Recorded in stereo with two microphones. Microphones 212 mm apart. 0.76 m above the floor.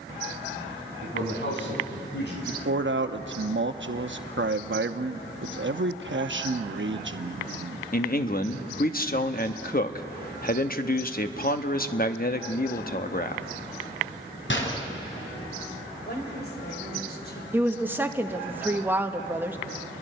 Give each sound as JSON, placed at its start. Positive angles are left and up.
{"t": 1.0, "sound": "a man speaking", "side_deg": 60, "distance_m": 5.5}
{"t": 2.5, "sound": "a man speaking", "side_deg": -60, "distance_m": 0.8}
{"t": 7.9, "sound": "a man speaking", "side_deg": 45, "distance_m": 0.9}
{"t": 14.5, "sound": "a gunshot", "side_deg": 65, "distance_m": 3.0}
{"t": 16.1, "sound": "a woman speaking", "side_deg": 50, "distance_m": 4.0}
{"t": 17.5, "sound": "a woman speaking", "side_deg": -10, "distance_m": 0.9}